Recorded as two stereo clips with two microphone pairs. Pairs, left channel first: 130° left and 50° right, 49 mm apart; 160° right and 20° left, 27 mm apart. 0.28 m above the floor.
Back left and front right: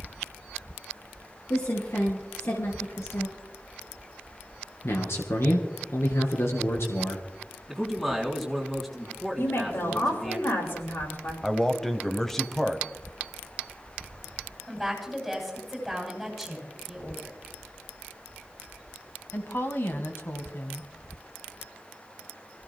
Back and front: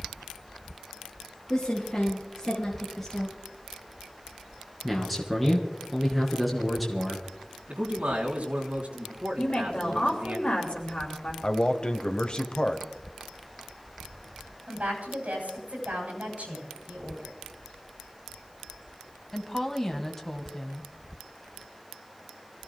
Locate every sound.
1.5 s a woman speaking: 140° left, 4 m; by 3.4 s 125° left, 3.5 m
4.8 s a man speaking: 115° left, 3 m
7.7 s a man speaking: 40° left, 3.5 m
9.4 s a woman speaking: 155° left, 7.5 m
11.4 s a man speaking: 150° right, 1.3 m
14.7 s a woman speaking: 40° left, 7.5 m
19.3 s a woman speaking: 130° left, 2 m